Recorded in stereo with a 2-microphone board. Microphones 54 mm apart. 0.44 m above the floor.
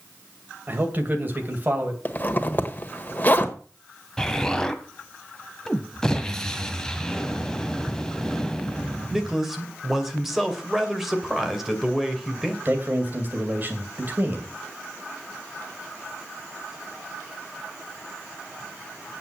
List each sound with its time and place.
0.7 s a man speaking: 35° right (ahead or behind), 2 m
2.0 s a zipper: 35° left (ahead or behind), 1.3 m
4.2 s an explosion: 15° left (ahead or behind), 1.1 m
9.1 s a man speaking: 5° right (ahead or behind), 2.5 m
12.7 s a man speaking: 35° right (ahead or behind), 2.5 m